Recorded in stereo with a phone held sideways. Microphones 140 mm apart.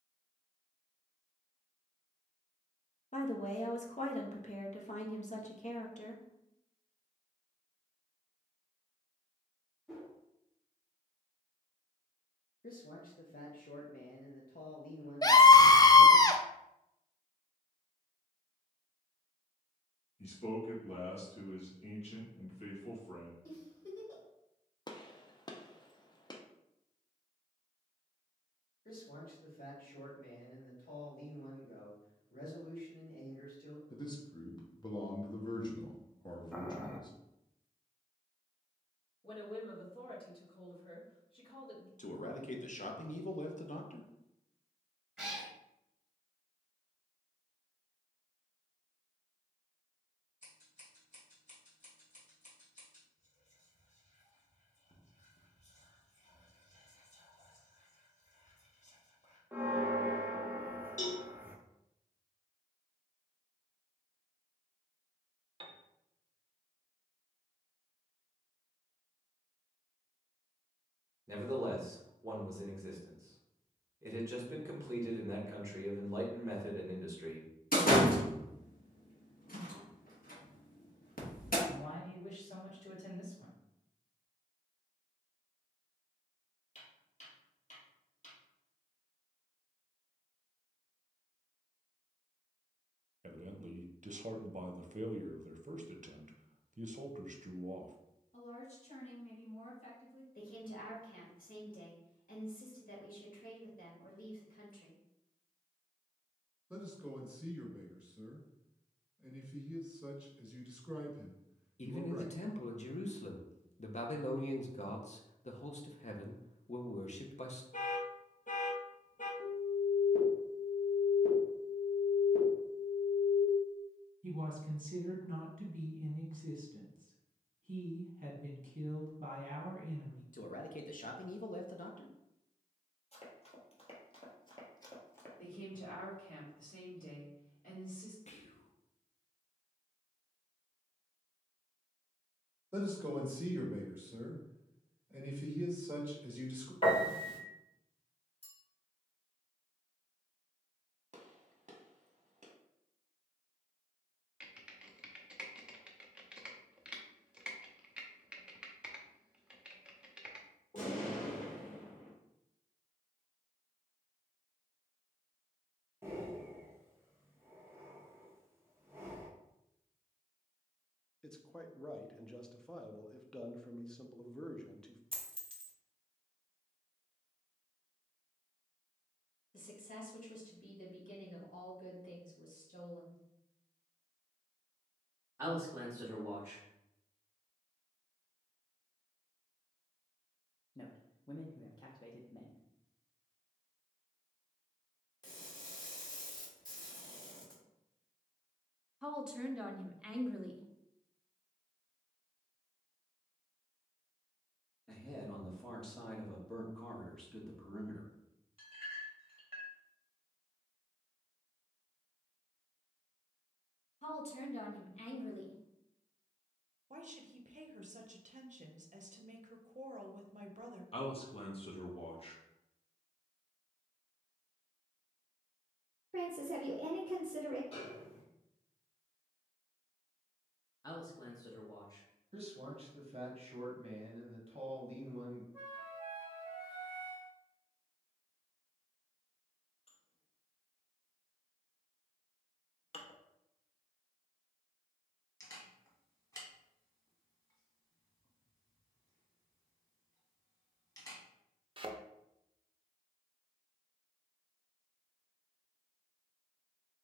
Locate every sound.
3.1 s a woman speaking: 55° left (ahead or behind), 0.9 m
9.9 s a whoosh: centre (ahead or behind), 1.7 m
12.6 s a man speaking: 80° left, 0.6 m
15.2 s a scream: 25° left (ahead or behind), 0.5 m
20.2 s a man speaking: 45° left (ahead or behind), 1.8 m
23.4 s a giggle: 20° left (ahead or behind), 2 m
24.9 s a gunshot: 30° left (ahead or behind), 0.5 m
28.9 s a man speaking: 85° left, 2.0 m
33.9 s a man speaking: 30° left (ahead or behind), 0.9 m
36.5 s boiling: centre (ahead or behind), 0.6 m
39.2 s a woman speaking: 40° left (ahead or behind), 1.4 m
42.0 s a man speaking: 60° left (ahead or behind), 0.7 m
45.2 s a cat meowing: 5° right (ahead or behind), 1.5 m
50.4 s scissors: 55° left (ahead or behind), 2.5 m
53.2 s whispering: 55° left (ahead or behind), 1.3 m
59.5 s a bell: 15° right (ahead or behind), 0.6 m
61.0 s a cowbell: 55° left (ahead or behind), 1.1 m
65.6 s a piano: 35° right (ahead or behind), 0.5 m
71.3 s a man speaking: 20° right (ahead or behind), 1.3 m
77.7 s a door slam: 80° left, 1.1 m
81.7 s a man speaking: 55° left (ahead or behind), 2 m
86.8 s footsteps: 50° left (ahead or behind), 1.6 m; by 88.4 s 60° left (ahead or behind), 2 m
93.2 s a man speaking: 60° right (ahead or behind), 0.6 m
98.3 s a woman speaking: 50° left (ahead or behind), 1.7 m
100.3 s a woman speaking: 75° left (ahead or behind), 2.0 m
106.7 s a man speaking: 10° right (ahead or behind), 1.2 m
111.8 s a man speaking: 50° left (ahead or behind), 0.6 m
117.7 s an alarm: 65° left (ahead or behind), 0.7 m
119.4 s an alarm: 75° left (ahead or behind), 1.2 m
124.2 s a woman speaking: 55° right (ahead or behind), 1.0 m
130.3 s a man speaking: 65° left (ahead or behind), 0.5 m
133.1 s running footsteps: 50° left (ahead or behind), 1.6 m; by 135.3 s 15° left (ahead or behind), 1.2 m
135.4 s a woman speaking: 65° left (ahead or behind), 2 m
138.3 s whispering: 50° left (ahead or behind), 0.5 m
142.7 s a man speaking: 15° right (ahead or behind), 1.6 m
146.8 s a piano: 35° left (ahead or behind), 1.0 m
148.4 s a bell: 40° left (ahead or behind), 1.3 m
151.1 s a gunshot: 55° right (ahead or behind), 0.9 m
154.4 s typing on a keyboard: 5° right (ahead or behind), 0.7 m
160.7 s an explosion: 60° left (ahead or behind), 1.7 m
166.0 s breathing: 15° right (ahead or behind), 1.0 m
171.2 s a man speaking: 5° left (ahead or behind), 0.5 m
175.1 s a dropped coin: 40° right (ahead or behind), 0.8 m
179.5 s a woman speaking: 65° left (ahead or behind), 1.6 m
185.4 s a man speaking: 20° right (ahead or behind), 1.4 m
190.8 s a man speaking: 30° left (ahead or behind), 0.5 m
195.2 s crushing: 30° left (ahead or behind), 2 m
199.0 s a woman speaking: 5° right (ahead or behind), 0.7 m
204.9 s a man speaking: 5° left (ahead or behind), 1.3 m
208.6 s a clink: 40° right (ahead or behind), 1.1 m
214.0 s a woman speaking: 50° left (ahead or behind), 1.0 m
216.9 s a woman speaking: 55° right (ahead or behind), 0.7 m
220.9 s a man speaking: 40° left (ahead or behind), 0.7 m
226.1 s a woman speaking: 60° right (ahead or behind), 0.6 m
227.7 s a snare drum: 45° left (ahead or behind), 1.4 m
230.8 s a man speaking: 25° left (ahead or behind), 0.7 m
232.3 s a man speaking: 45° right (ahead or behind), 1.1 m
235.5 s a flute: 10° right (ahead or behind), 1.4 m
239.9 s dishes clattering: 45° left (ahead or behind), 0.7 m
245.4 s a camera shutter: 20° left (ahead or behind), 1.7 m
251.8 s a thud: 35° right (ahead or behind), 0.5 m